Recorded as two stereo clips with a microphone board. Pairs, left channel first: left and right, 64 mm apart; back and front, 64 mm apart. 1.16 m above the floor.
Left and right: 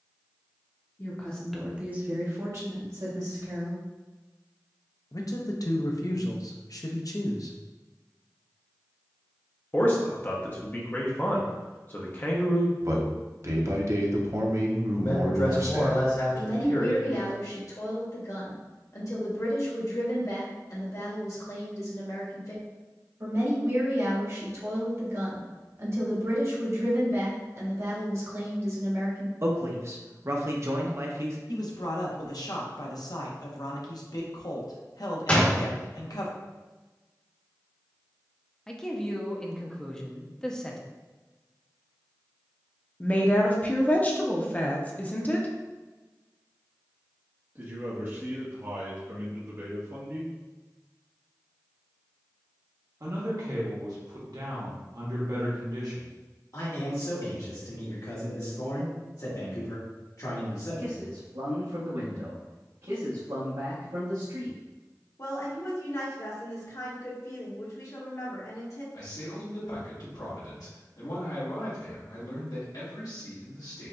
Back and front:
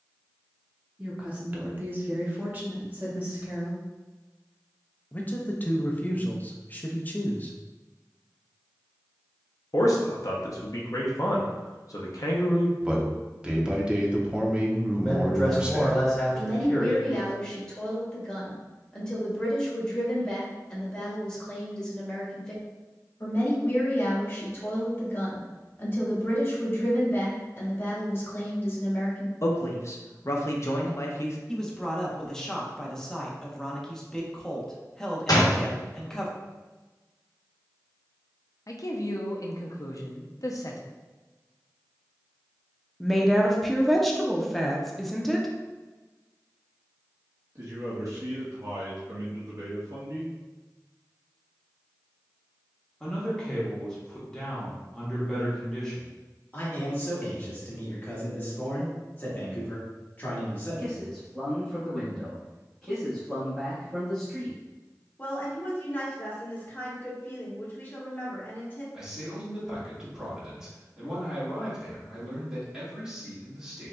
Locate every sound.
1.0 s a woman speaking: 70° left, 0.7 m; by 3.8 s 65° right, 2 m
5.1 s a man speaking: 115° left, 0.6 m
9.7 s a man speaking: 150° left, 0.6 m
12.8 s a man speaking: 70° right, 0.7 m
15.0 s a man speaking: 95° left, 1.8 m
16.3 s a woman speaking: 105° left, 1.3 m
23.2 s a woman speaking: 125° right, 1.4 m
29.4 s a man speaking: 135° right, 0.7 m
31.5 s a man speaking: 100° left, 0.8 m
35.3 s a door slam: 160° left, 0.9 m
38.7 s a man speaking: 170° left, 0.6 m
43.0 s a woman speaking: 90° left, 0.5 m
47.5 s a man speaking: 35° right, 0.9 m
53.0 s a man speaking: 100° right, 1.1 m
56.5 s a man speaking: 115° left, 1.4 m
60.8 s a man speaking: 90° right, 1.5 m
65.2 s a woman speaking: 120° left, 1.2 m
68.9 s a man speaking: 80° left, 1.6 m